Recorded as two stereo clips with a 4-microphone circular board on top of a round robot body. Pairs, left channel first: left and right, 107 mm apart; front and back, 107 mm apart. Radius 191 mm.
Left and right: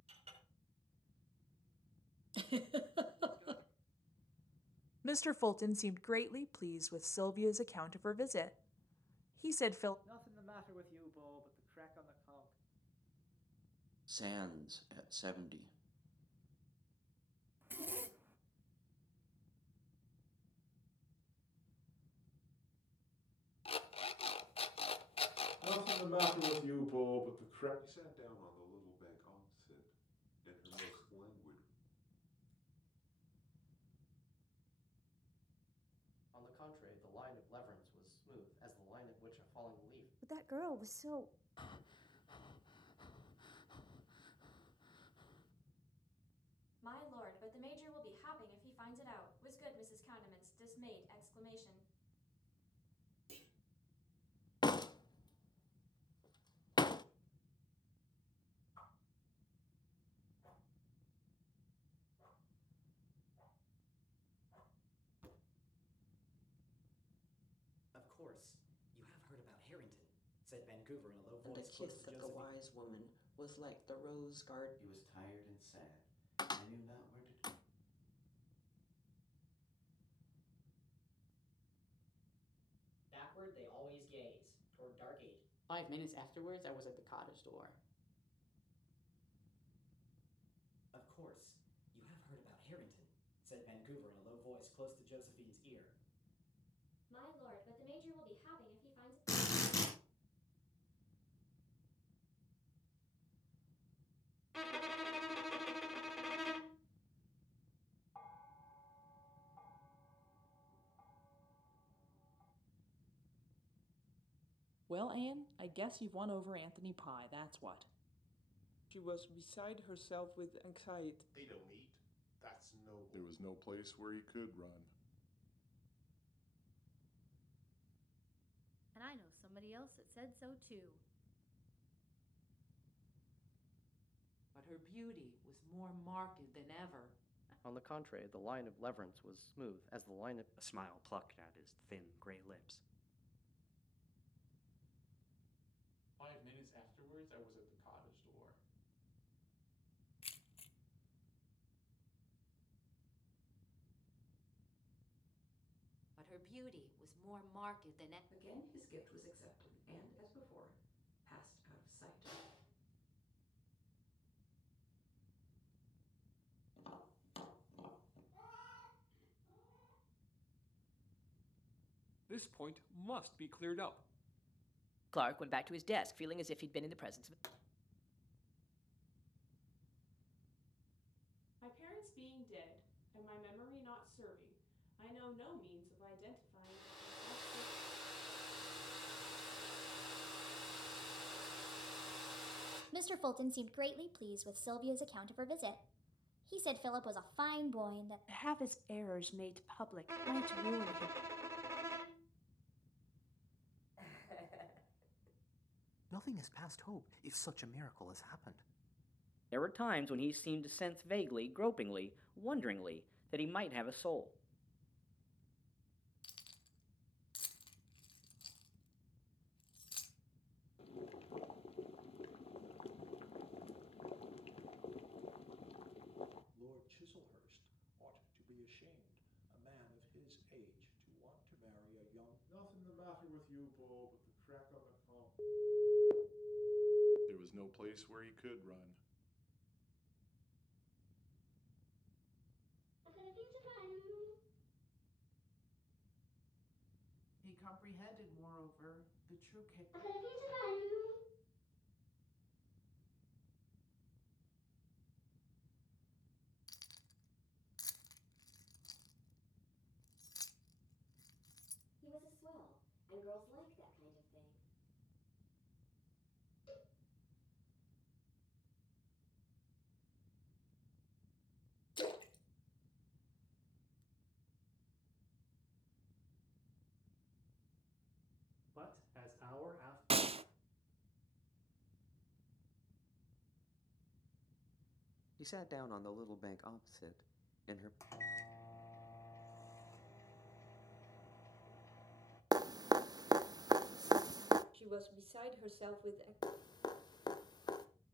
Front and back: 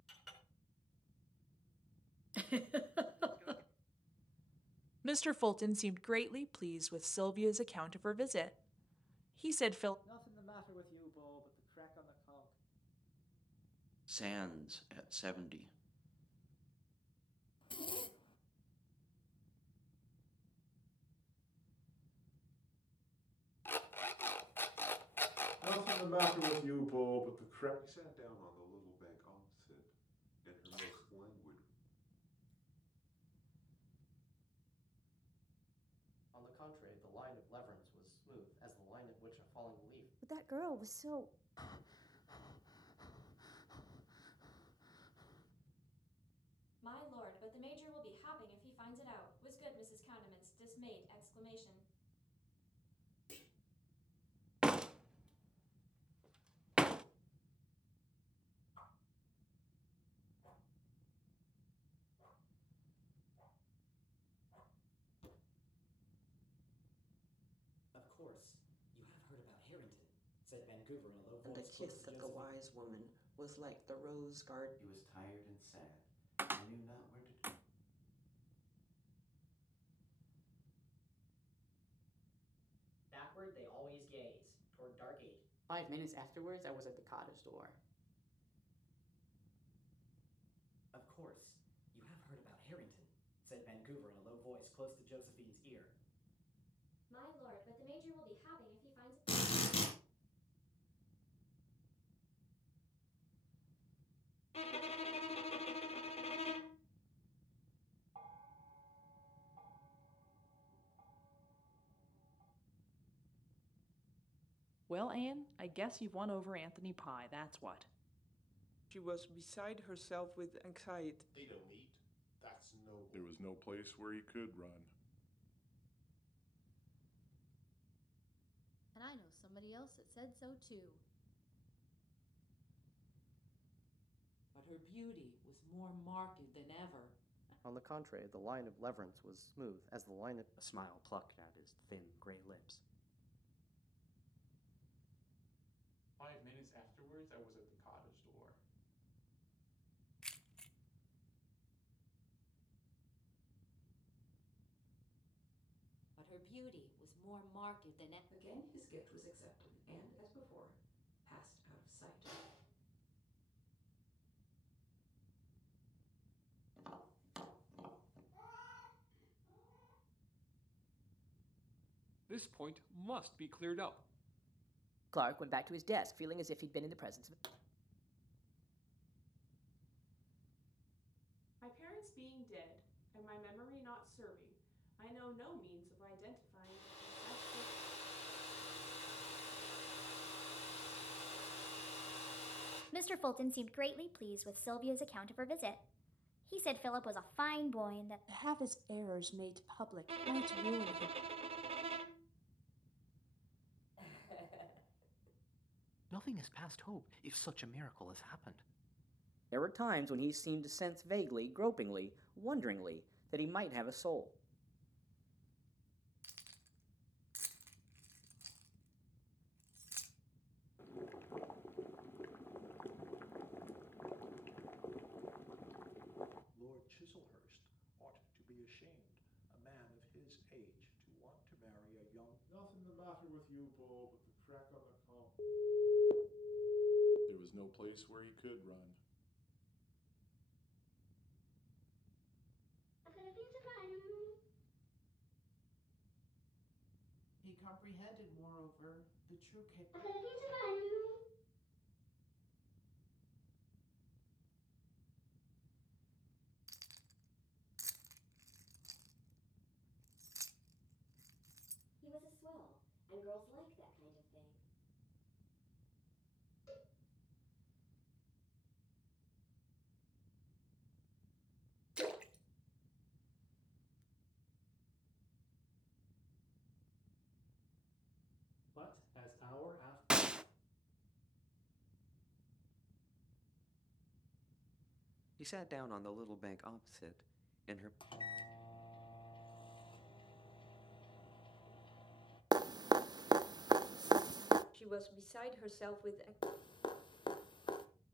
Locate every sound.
0.1 s a clink: 85° right, 4 m
2.3 s a giggle: 105° right, 1.3 m
5.0 s a woman speaking: 100° left, 0.7 m
10.1 s a man speaking: 20° right, 1.6 m
14.1 s a man speaking: 100° right, 1.6 m
17.6 s a zipper: 25° right, 1.1 m
23.6 s an alarm clock: 70° left, 0.8 m
25.6 s a man speaking: 65° left, 7.5 m
27.8 s a man speaking: 50° left, 7.5 m
30.6 s a splash: 40° left, 8 m
36.3 s a man speaking: 45° left, 4.5 m
40.2 s a woman speaking: 135° right, 0.9 m
41.6 s breathing: 50° left, 0.7 m
46.8 s a woman speaking: 30° left, 4.5 m
53.3 s a clunk: 75° right, 4.5 m
54.6 s a door slam: 100° left, 0.9 m
58.8 s a whoosh: 35° left, 6.5 m
65.2 s a thud: 20° right, 3.5 m
67.9 s a man speaking: straight ahead, 3 m
71.4 s a woman speaking: 125° left, 2.5 m
74.8 s a man speaking: 70° left, 7.5 m
76.4 s a cupboard door: 115° left, 0.8 m
83.1 s a man speaking: 70° left, 8.5 m
85.7 s a man speaking: 125° left, 1.9 m
90.9 s a man speaking: 75° left, 3.5 m
97.1 s a woman speaking: 55° left, 8.5 m
99.3 s a drill: 30° left, 4 m
104.5 s a violin: 5° right, 1.5 m
108.2 s a bell: 165° left, 1.0 m
114.9 s a woman speaking: 100° right, 1.1 m
118.9 s a woman speaking: 85° left, 1.1 m
121.3 s a man speaking: 35° left, 3.5 m
123.1 s a man speaking: 65° left, 1.3 m
128.9 s a woman speaking: 25° right, 1.3 m
134.6 s a woman speaking: 10° left, 1.7 m
137.6 s a man speaking: 155° left, 0.7 m
140.6 s a man speaking: 5° left, 1.0 m
146.2 s a man speaking: 55° left, 5.5 m
150.2 s keys jangling: 85° left, 0.8 m
156.2 s a woman speaking: 5° right, 2.5 m
158.3 s a woman speaking: 40° left, 7.5 m
162.2 s a snare drum: 45° left, 7 m
166.8 s tapping: 95° left, 3 m
168.3 s a cat meowing: 55° left, 5 m
172.3 s a man speaking: 130° left, 1.2 m
175.1 s a man speaking: 175° left, 0.8 m
177.4 s a pop: 145° left, 1.4 m
181.6 s a woman speaking: 60° left, 7.5 m
186.6 s a hair dryer: straight ahead, 4.5 m
192.9 s a woman speaking: 70° right, 1.2 m
198.3 s a woman speaking: 160° left, 1.1 m
200.1 s a violin: 155° right, 0.5 m
204.0 s laughter: 30° left, 3.5 m
206.1 s a man speaking: 65° left, 0.7 m
209.5 s a man speaking: 155° left, 0.8 m
216.2 s keys jangling: 115° left, 1.3 m
220.8 s boiling: 70° left, 0.7 m
226.5 s a man speaking: 75° right, 4.5 m
232.5 s a man speaking: 30° left, 9.5 m
235.4 s an alarm: straight ahead, 0.9 m
237.3 s a man speaking: 10° right, 1.7 m
243.1 s singing: 80° right, 3.5 m
247.4 s a woman speaking: 20° left, 4.5 m
249.9 s singing: 40° left, 7 m
256.7 s keys jangling: 130° left, 0.9 m
262.0 s a woman speaking: 35° left, 9 m
266.7 s a cowbell: 60° left, 8.5 m
272.0 s a splash: 100° left, 1.9 m
278.8 s a man speaking: 20° right, 2.5 m
280.1 s a gunshot: 100° right, 0.7 m
285.4 s a man speaking: 90° left, 0.9 m
288.0 s a microwave: 30° left, 1.3 m
292.5 s dripping: 135° right, 0.5 m
294.7 s a woman speaking: 85° right, 2 m
296.4 s dripping: 40° left, 0.9 m